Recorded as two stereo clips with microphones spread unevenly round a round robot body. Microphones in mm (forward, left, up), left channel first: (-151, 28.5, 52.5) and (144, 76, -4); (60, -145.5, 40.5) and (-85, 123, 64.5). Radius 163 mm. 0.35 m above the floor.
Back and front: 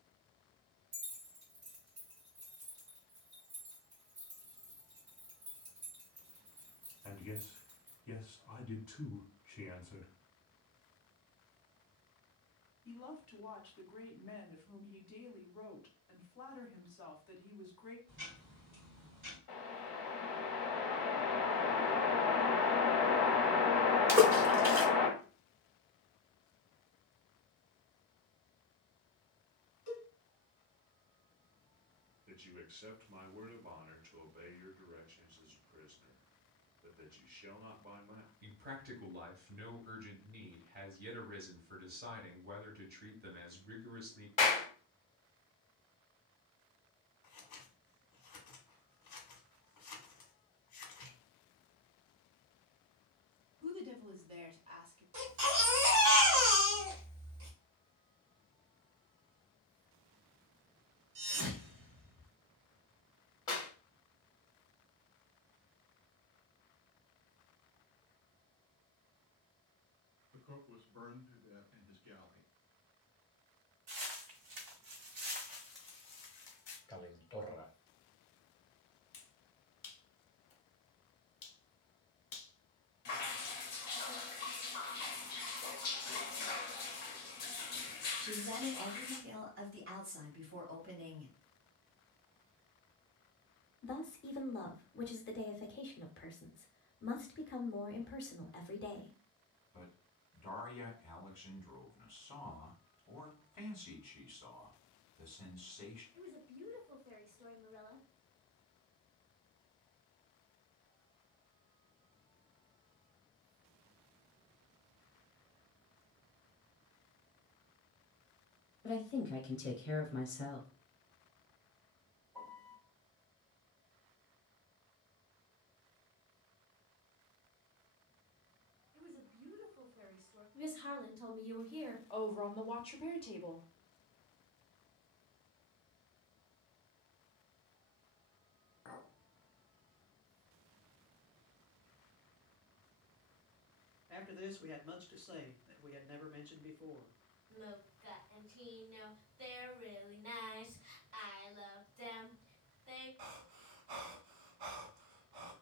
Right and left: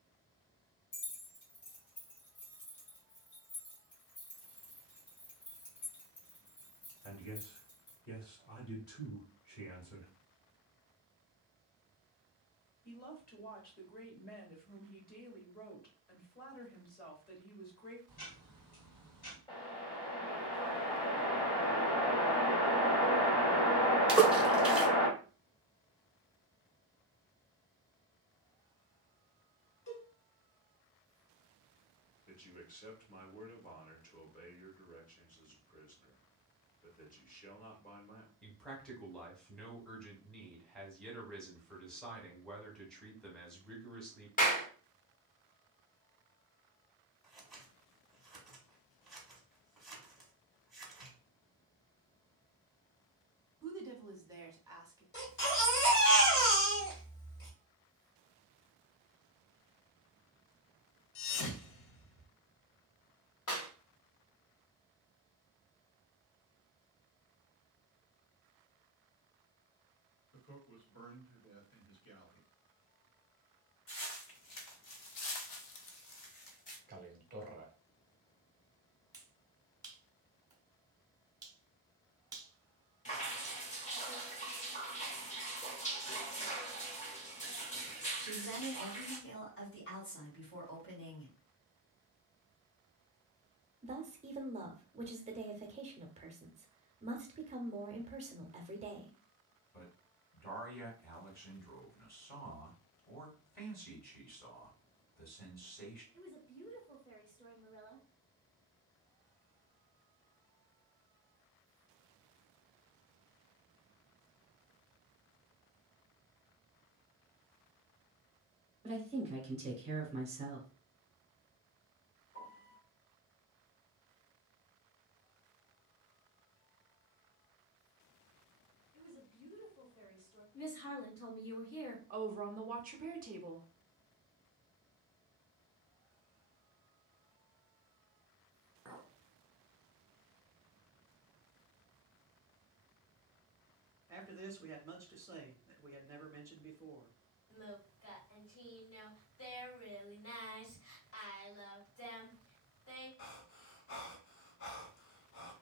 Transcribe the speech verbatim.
And yes, yes, I did too, she answered. He loved to watch the great men of whom he daily wrote, and flatter himself that he was great. That you accept my word of honor to obey your directions as a prisoner, but that you shall not bind my... In practical life, no urgent need has yet arisen for deciding whether to treat them as rigorously... Who the devil is there asking? The cook was burned to death in his galley. Calentorra. She examined everything of the outside before opening. Thus, even love, which is the deification of persons, must become more impersonal every day. But Darya Alexandrovna saw, or fancied she saw, the sensation. It was a beautiful fairy story, Marilla. But I think I can take care of myself. It was a beautiful fairy story. Miss Harlan told me you were here. Over on the Watch Repair table. After this, we had much to say that we had never mentioned before. Mocha and Tino, they're really nice. I love them. They...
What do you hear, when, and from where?
0.9 s keys jangling: 45° right, 1.8 m
7.0 s a man speaking: 105° right, 1.3 m
12.8 s a woman speaking: 110° right, 1.4 m
18.1 s ticking: 40° right, 2.5 m
19.5 s a whoosh: 135° right, 0.9 m
24.1 s a splash: 25° left, 0.8 m
29.9 s a cowbell: 130° right, 1.2 m
32.3 s a man speaking: 20° right, 1.4 m
38.4 s a man speaking: 20° left, 1.0 m
44.4 s a clap: 105° right, 0.9 m
47.2 s scissors: 150° right, 1.0 m
53.6 s a woman speaking: 40° left, 0.9 m
55.1 s a baby crying: 15° right, 1.6 m
61.1 s a thud: 40° right, 0.7 m
63.5 s a clap: 90° right, 1.4 m
70.3 s a man speaking: 40° right, 1.8 m
73.9 s footsteps: 10° right, 1.3 m; by 76.8 s 130° right, 1.1 m
76.9 s a man speaking: 110° left, 0.9 m
79.1 s a finger snap: 170° right, 1.2 m
83.0 s dripping: 115° right, 1.1 m
88.2 s a woman speaking: 20° right, 2.0 m
93.8 s a woman speaking: 165° left, 0.9 m
99.7 s a man speaking: 100° right, 2.0 m
106.1 s a woman speaking: 20° right, 1.2 m
118.8 s a woman speaking: 170° left, 1.3 m
122.3 s a piano: 75° right, 1.9 m
128.9 s a woman speaking: 35° right, 2 m
130.5 s a woman speaking: 60° right, 2 m
132.1 s a woman speaking: 120° left, 0.8 m
138.8 s a clink: 145° right, 1.2 m
144.1 s a man speaking: 45° left, 0.9 m
147.5 s singing: 40° right, 2 m
153.2 s breathing: 10° right, 0.6 m